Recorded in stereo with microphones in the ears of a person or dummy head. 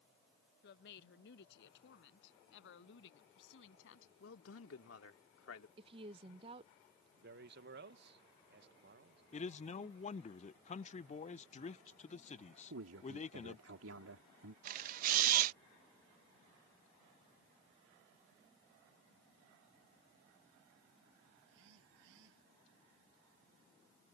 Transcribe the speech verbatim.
You have made her nudity a torment, ever eluding and pursuing Tent. Well done, good mother, cried the... If he is in doubt... Bury somewhere else? asked Quarles. It is no wonder that country boys drift to the cities, where they can... Out yonder. Hmm?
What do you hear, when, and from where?
0.6 s a woman speaking: 70° left (ahead or behind); by 4.1 s 85° left
4.2 s a man speaking: 80° left
5.8 s a woman speaking: 30° right (ahead or behind)
7.2 s a man speaking: 55° right (ahead or behind)
9.3 s a man speaking: 35° left (ahead or behind)
12.7 s a man speaking: 75° right (ahead or behind)
14.7 s a camera shutter: 50° right (ahead or behind)
21.4 s a phone buzzing: 75° right (ahead or behind)